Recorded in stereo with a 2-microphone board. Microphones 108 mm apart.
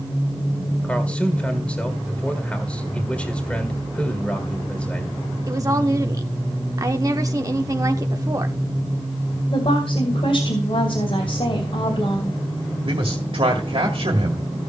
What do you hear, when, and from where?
0.8 s a man speaking: 10° left (ahead or behind), 1.9 m
5.5 s a woman speaking: 35° right (ahead or behind), 0.9 m
9.5 s a woman speaking: 60° left (ahead or behind), 3 m
12.8 s a man speaking: 60° right (ahead or behind), 1.8 m